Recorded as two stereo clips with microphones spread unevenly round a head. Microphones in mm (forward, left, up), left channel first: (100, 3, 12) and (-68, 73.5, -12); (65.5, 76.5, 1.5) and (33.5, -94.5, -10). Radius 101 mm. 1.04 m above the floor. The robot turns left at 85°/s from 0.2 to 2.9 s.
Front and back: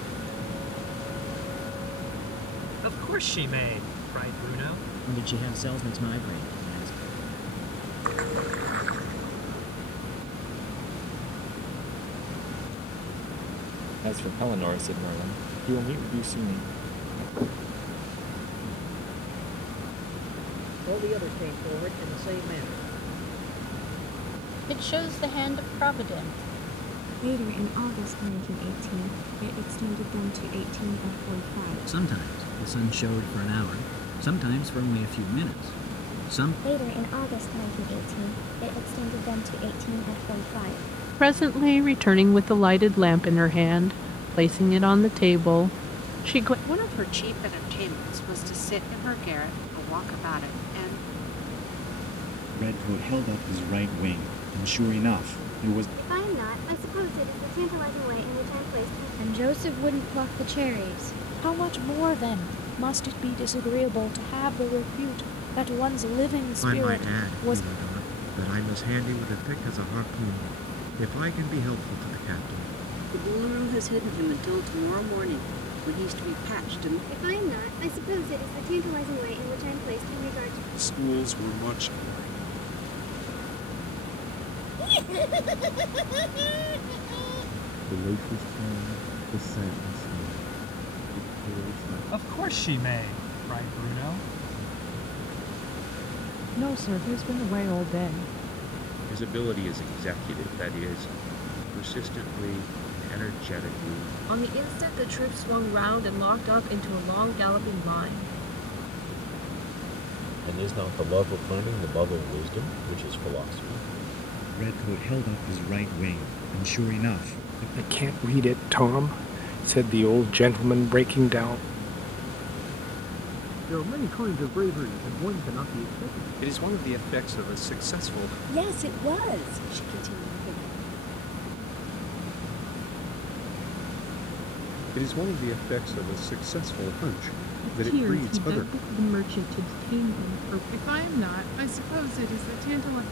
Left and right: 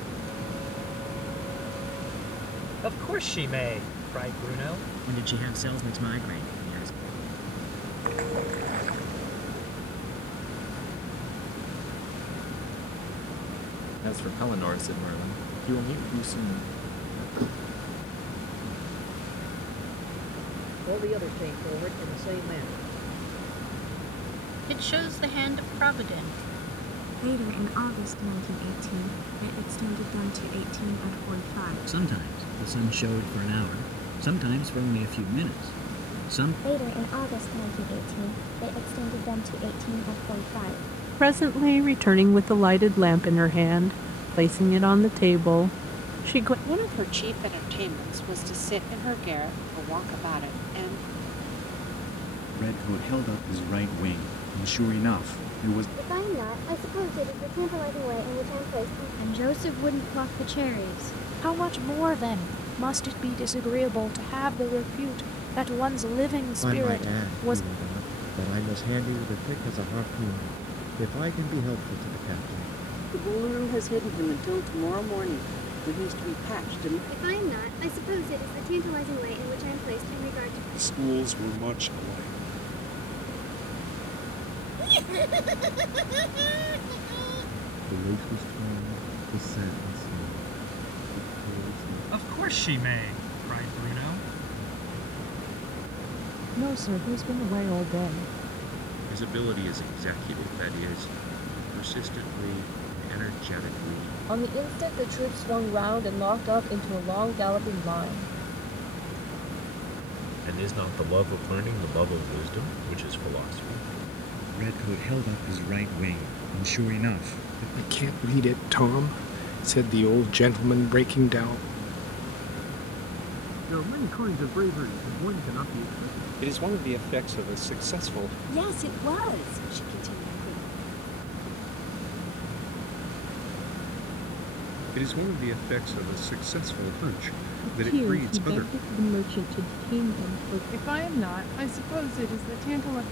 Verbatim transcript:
Of course she may, cried Bruno. And did she have salesman's migraine? As for Pelennor, said Merlin, he will meet with you soon. All the others came forward in the same manner. It shows the hand of Providence. Later, in August nineteen eighteen, it extended them to eighteen and forty-five. Sometimes the sun showed for an hour, sometimes for only a few minutes. Some Later, in August nineteen eighteen, it extended them to eighteen and forty-five. Presently, returning with the lighted lamp in her hand, placing it on the table, she qu One of her chief entertainments was to sit in her garret or walk about it, and Redcoat held up his right wing, and sure enough, it was. If I'm not, I suppose it is the tantalizing way in which I placed them. And Joseph wouldn't pluck the cherries. How much more, then, must it be disagreeable to have the repute that one's living spirit I might add, was that I'm as handy with a pick as a harpoon, if I can be helpful to the captain. The balloon has hidden him until tomorrow morning, when he's to be patched and... If I am not, I suppose it is the tantalizing way in which I am placed in regard to... The schools were much alike. The lake was calm, the sight was small. Of course she may, cried Bruno. No, sir, he's been away all day. His ability as executive, that is, persistently and energetically. On the instant, the troops swung round and locked up into a long galloping line. And is not the love of learning the love of wisdom, which is philosophy? Redcoat held up his right wing, and sure enough... I can't read it, Tom, said the old gentleman, breaking down. There are many fools of bravery, and one cannot be expected. It is one of the effects of a successful... Yes, it was, she continued. It is one of the effects of a successful hunch that it breeds other... the merchant to detain him. If I am not, I suppose it is the tantalizing...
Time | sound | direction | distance
2.8 | a man speaking | straight behind | ?
5.1 | a man speaking | 90° right | ?
8.0 | a splash | 160° right | ?
14.0 | a man speaking | 110° left | ?
17.4 | a thud | 120° right | ?
20.9 | a man speaking | 150° right | ?
24.7 | a woman speaking | 90° right | ?
27.2 | a woman speaking | 140° right | ?
31.9 | a man speaking | 65° right | ?
36.6 | a woman speaking | 20° left | ?
41.2 | a woman speaking | 145° right | ?
46.6 | a woman speaking | 45° right | ?
52.5 | a man speaking | 115° left | ?
56.0 | a woman speaking | 175° right | ?
59.2 | a woman speaking | 120° left | ?
61.4 | a woman speaking | 25° right | ?
66.6 | a man speaking | 170° right | ?
73.1 | a woman speaking | 155° left | ?
77.1 | a woman speaking | 150° right | ?
80.7 | a man speaking | 55° right | ?
84.8 | laughter | 75° right | ?
87.9 | a man speaking | 125° right | ?
92.1 | a man speaking | 95° right | ?
96.6 | a woman speaking | 115° right | ?
99.1 | a man speaking | 110° right | ?
104.3 | a woman speaking | 175° right | ?
110.5 | a man speaking | 135° right | ?
114.5 | a man speaking | 75° right | ?
117.8 | a man speaking | 80° left | ?
123.7 | a man speaking | 115° right | ?
126.4 | a man speaking | 55° right | ?
128.5 | a woman speaking | 110° left | ?
134.9 | a man speaking | 95° right | ?
137.7 | a woman speaking | 165° right | ?
140.7 | a woman speaking | 175° left | ?